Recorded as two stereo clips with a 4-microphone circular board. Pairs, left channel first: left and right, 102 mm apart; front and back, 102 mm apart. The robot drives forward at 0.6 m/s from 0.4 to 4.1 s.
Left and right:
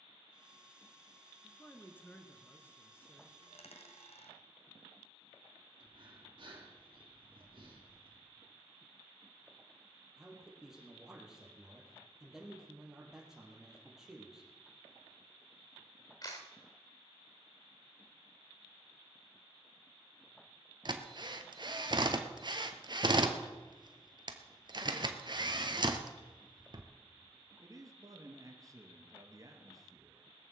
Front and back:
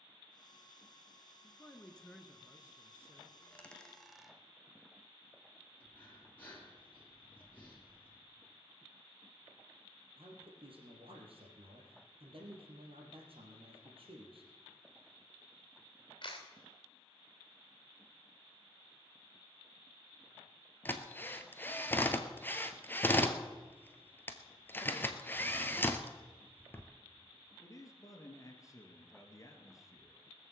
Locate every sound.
1.4 s a man speaking: 35° left, 1.2 m; by 3.3 s 150° left, 1.3 m
3.4 s a dropped coin: 75° left, 1.3 m; by 4.4 s 90° left, 1.3 m
5.8 s breathing: 70° right, 3 m
10.2 s a man speaking: 175° right, 3.5 m
16.2 s a camera shutter: 40° left, 3 m
20.9 s a drill: 65° right, 1.1 m
27.6 s a man speaking: 45° right, 2 m